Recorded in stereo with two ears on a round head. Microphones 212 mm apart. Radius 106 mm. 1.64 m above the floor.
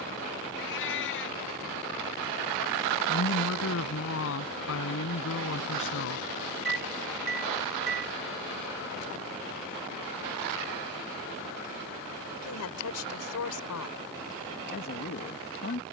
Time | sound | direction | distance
0.6 | a cat meowing | 55° left (ahead or behind) | ?
3.1 | a woman speaking | 60° left (ahead or behind) | ?
6.7 | a microwave | 45° right (ahead or behind) | ?
12.4 | a woman speaking | 75° left (ahead or behind) | ?
14.7 | a man speaking | 45° left (ahead or behind) | ?